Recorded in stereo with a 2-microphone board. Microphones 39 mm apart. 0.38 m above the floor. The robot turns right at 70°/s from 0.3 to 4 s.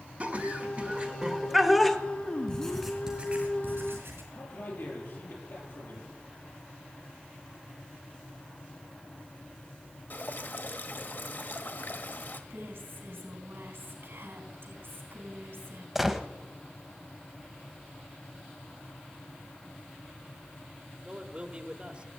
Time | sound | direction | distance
0.2 | laughter | 35° right (ahead or behind) | 1.6 m
2.5 | writing | 155° left | 4 m
4.3 | a man speaking | 70° left (ahead or behind) | 8.5 m
10.1 | dripping | 55° left (ahead or behind) | 1.2 m
12.5 | a woman speaking | 70° right (ahead or behind) | 4 m
15.9 | a gunshot | 5° right (ahead or behind) | 1.1 m
21.1 | a man speaking | 25° right (ahead or behind) | 1.3 m